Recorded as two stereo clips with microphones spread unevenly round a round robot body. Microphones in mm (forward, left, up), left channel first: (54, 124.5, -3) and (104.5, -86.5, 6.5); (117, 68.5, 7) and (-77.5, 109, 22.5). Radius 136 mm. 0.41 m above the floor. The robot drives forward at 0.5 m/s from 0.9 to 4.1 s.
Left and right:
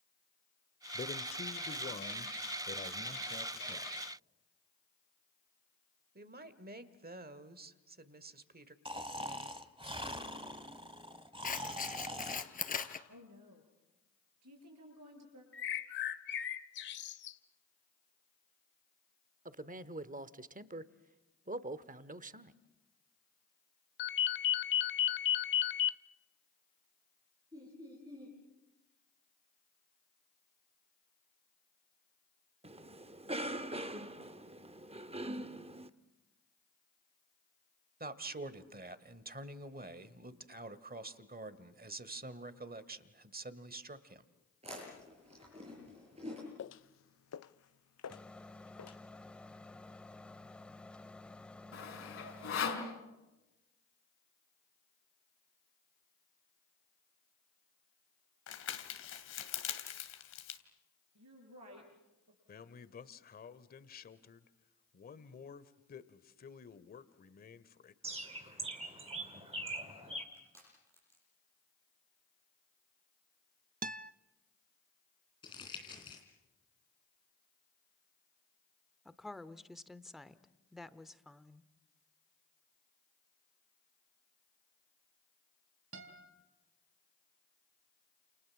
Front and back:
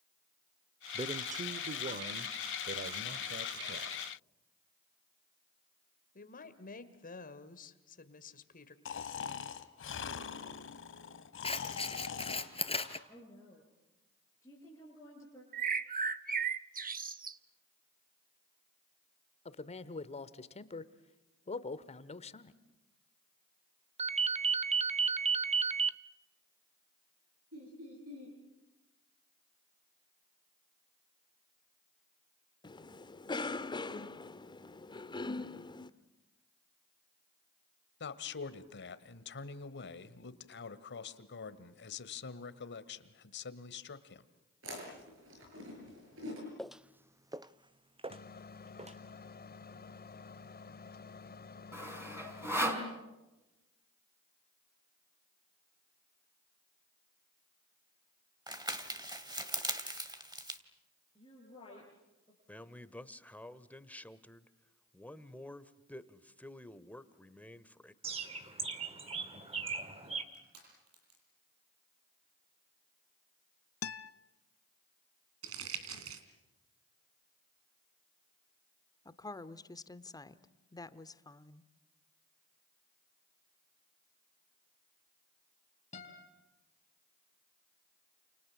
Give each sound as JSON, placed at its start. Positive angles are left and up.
{"t": 0.9, "sound": "a man speaking", "azimuth_deg": 120, "distance_m": 1.0}
{"t": 6.2, "sound": "a woman speaking", "azimuth_deg": -40, "distance_m": 1.7}
{"t": 8.8, "sound": "snoring", "azimuth_deg": -10, "distance_m": 1.7}
{"t": 11.4, "sound": "scissors", "azimuth_deg": 50, "distance_m": 2.0}
{"t": 13.1, "sound": "a woman speaking", "azimuth_deg": -90, "distance_m": 7.0}
{"t": 15.5, "sound": "a bird", "azimuth_deg": 125, "distance_m": 1.1}
{"t": 19.4, "sound": "a man speaking", "azimuth_deg": -45, "distance_m": 1.0}
{"t": 24.0, "sound": "a ringtone", "azimuth_deg": 115, "distance_m": 0.8}
{"t": 27.5, "sound": "laughter", "azimuth_deg": -155, "distance_m": 7.5}
{"t": 32.6, "sound": "a cough", "azimuth_deg": -40, "distance_m": 0.9}
{"t": 38.0, "sound": "a man speaking", "azimuth_deg": -30, "distance_m": 1.6}
{"t": 44.6, "sound": "chewing", "azimuth_deg": -145, "distance_m": 8.0}
{"t": 46.6, "sound": "footsteps", "azimuth_deg": 80, "distance_m": 0.7}
{"t": 48.1, "sound": "a microwave", "azimuth_deg": 20, "distance_m": 1.4}
{"t": 51.7, "sound": "sawing", "azimuth_deg": 90, "distance_m": 5.5}
{"t": 58.5, "sound": "crumpling", "azimuth_deg": 100, "distance_m": 2.5}
{"t": 61.1, "sound": "a woman speaking", "azimuth_deg": -85, "distance_m": 7.5}
{"t": 62.5, "sound": "a man speaking", "azimuth_deg": 65, "distance_m": 1.3}
{"t": 68.0, "sound": "a bird", "azimuth_deg": -135, "distance_m": 1.8}
{"t": 70.3, "sound": "crushing", "azimuth_deg": -155, "distance_m": 9.0}
{"t": 73.8, "sound": "a guitar", "azimuth_deg": -25, "distance_m": 0.6}
{"t": 75.4, "sound": "crumpling", "azimuth_deg": 175, "distance_m": 3.0}
{"t": 79.0, "sound": "a woman speaking", "azimuth_deg": 15, "distance_m": 0.9}
{"t": 85.9, "sound": "a guitar", "azimuth_deg": -75, "distance_m": 3.5}